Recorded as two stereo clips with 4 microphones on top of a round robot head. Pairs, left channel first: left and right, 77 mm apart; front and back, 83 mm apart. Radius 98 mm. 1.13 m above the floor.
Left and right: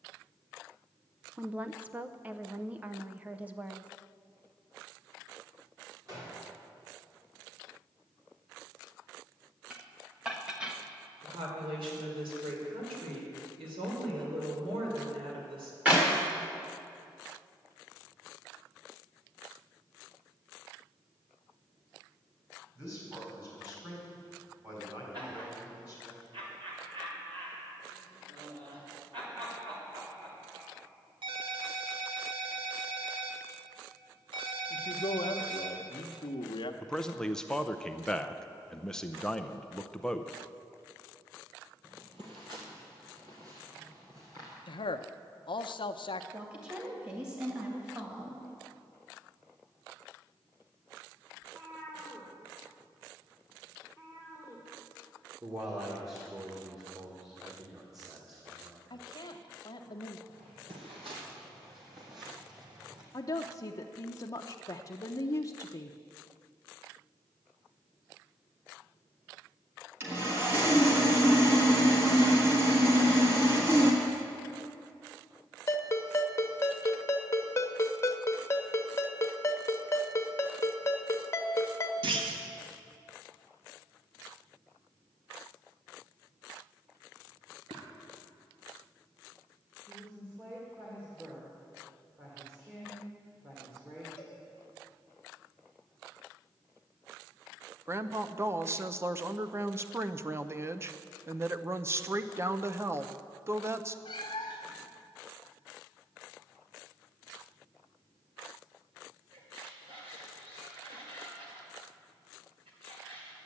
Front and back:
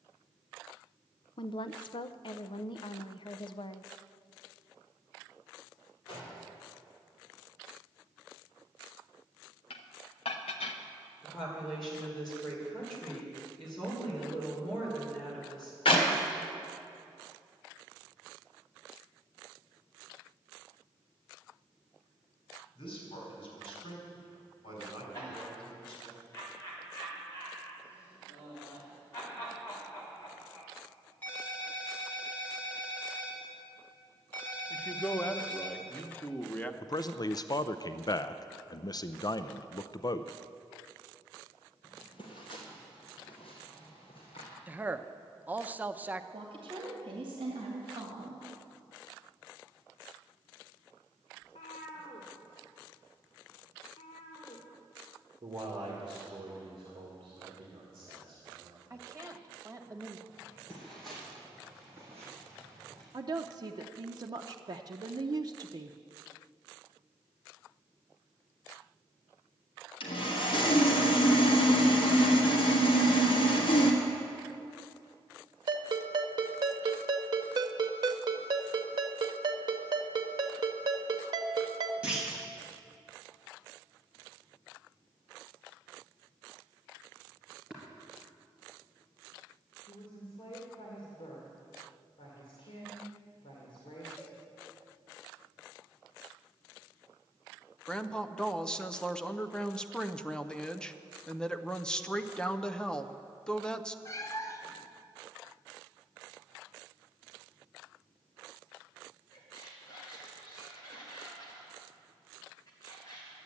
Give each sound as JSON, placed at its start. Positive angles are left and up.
{"t": 1.4, "sound": "a woman speaking", "azimuth_deg": -20, "distance_m": 0.5}
{"t": 6.1, "sound": "a gunshot", "azimuth_deg": -40, "distance_m": 4.5}
{"t": 9.7, "sound": "dishes clattering", "azimuth_deg": -5, "distance_m": 0.7}
{"t": 11.2, "sound": "a woman speaking", "azimuth_deg": -85, "distance_m": 4.0}
{"t": 15.8, "sound": "a clap", "azimuth_deg": -15, "distance_m": 1.9}
{"t": 22.8, "sound": "a man speaking", "azimuth_deg": -30, "distance_m": 4.5}
{"t": 25.1, "sound": "laughter", "azimuth_deg": -65, "distance_m": 4.0}
{"t": 31.2, "sound": "a ringtone", "azimuth_deg": -75, "distance_m": 1.6}
{"t": 34.7, "sound": "a man speaking", "azimuth_deg": 70, "distance_m": 1.0}
{"t": 36.8, "sound": "a man speaking", "azimuth_deg": 10, "distance_m": 0.5}
{"t": 41.8, "sound": "footsteps", "azimuth_deg": -50, "distance_m": 1.8}
{"t": 44.7, "sound": "a man speaking", "azimuth_deg": 110, "distance_m": 0.6}
{"t": 46.3, "sound": "a woman speaking", "azimuth_deg": -145, "distance_m": 2.0}
{"t": 51.4, "sound": "a cat meowing", "azimuth_deg": -20, "distance_m": 2.0}
{"t": 55.4, "sound": "a man speaking", "azimuth_deg": -135, "distance_m": 2.0}
{"t": 58.9, "sound": "a woman speaking", "azimuth_deg": 115, "distance_m": 1.0}
{"t": 60.3, "sound": "footsteps", "azimuth_deg": -70, "distance_m": 2.5}
{"t": 63.1, "sound": "a woman speaking", "azimuth_deg": 135, "distance_m": 0.6}
{"t": 70.0, "sound": "sawing", "azimuth_deg": -25, "distance_m": 1.6}
{"t": 75.7, "sound": "a ringtone", "azimuth_deg": 145, "distance_m": 0.8}
{"t": 82.0, "sound": "a clunk", "azimuth_deg": -100, "distance_m": 1.2}
{"t": 87.7, "sound": "tapping", "azimuth_deg": -95, "distance_m": 3.0}
{"t": 89.9, "sound": "a woman speaking", "azimuth_deg": -20, "distance_m": 2.5}
{"t": 94.2, "sound": "a cowbell", "azimuth_deg": -25, "distance_m": 2.5}
{"t": 97.9, "sound": "a woman speaking", "azimuth_deg": -75, "distance_m": 0.7}
{"t": 104.0, "sound": "a cat meowing", "azimuth_deg": 45, "distance_m": 0.8}
{"t": 109.3, "sound": "a squeak", "azimuth_deg": -60, "distance_m": 2.5}